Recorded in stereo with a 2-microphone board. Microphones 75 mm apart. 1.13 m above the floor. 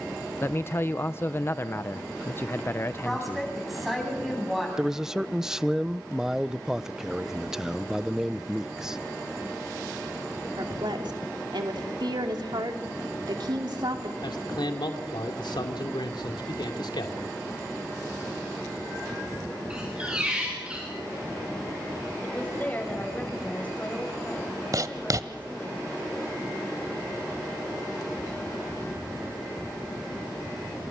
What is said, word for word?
Let me tell you also of another matter, which you had better attend to. Exciting and wild. There was a certain slim, mild apothecary in the town by the name of Meeks. Perplexed, and with fear in his heart, the king sought them. As the clan multiplied, the sons and grandsons began to scatter. It was there that I recognized my old friend.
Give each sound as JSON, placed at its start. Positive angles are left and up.
{"t": 0.4, "sound": "a man speaking", "side_deg": 35, "distance_m": 0.7}
{"t": 2.9, "sound": "a woman speaking", "side_deg": 0, "distance_m": 10.0}
{"t": 4.8, "sound": "a man speaking", "side_deg": -5, "distance_m": 0.6}
{"t": 10.6, "sound": "a woman speaking", "side_deg": -80, "distance_m": 3.0}
{"t": 14.2, "sound": "a man speaking", "side_deg": 85, "distance_m": 3.0}
{"t": 19.7, "sound": "a squeak", "side_deg": -15, "distance_m": 7.0}
{"t": 22.2, "sound": "a woman speaking", "side_deg": 20, "distance_m": 7.5}
{"t": 24.7, "sound": "writing", "side_deg": -50, "distance_m": 1.5}